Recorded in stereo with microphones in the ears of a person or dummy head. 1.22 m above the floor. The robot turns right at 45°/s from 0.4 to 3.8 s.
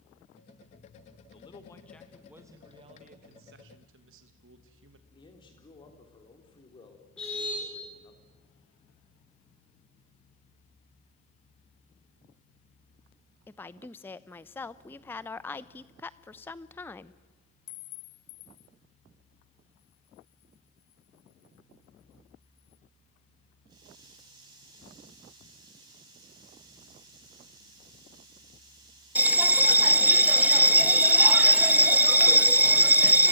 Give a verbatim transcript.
The little white jacket was in reality a concession to Missus Gould's human... In the end, she grew up of her own free will. If I do say it myself, we've had our eye teeth cut for some time.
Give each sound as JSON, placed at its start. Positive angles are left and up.
{"t": 1.3, "sound": "a man speaking", "azimuth_deg": 140, "distance_m": 1.8}
{"t": 5.1, "sound": "a man speaking", "side_deg": 35, "distance_m": 3.5}
{"t": 7.2, "sound": "a car horn", "side_deg": 10, "distance_m": 6.5}
{"t": 13.5, "sound": "a woman speaking", "side_deg": 15, "distance_m": 0.8}
{"t": 17.7, "sound": "a clink", "side_deg": 40, "distance_m": 2.5}
{"t": 23.7, "sound": "a running tap", "side_deg": -30, "distance_m": 7.0}
{"t": 29.1, "sound": "a bell", "side_deg": -15, "distance_m": 0.8}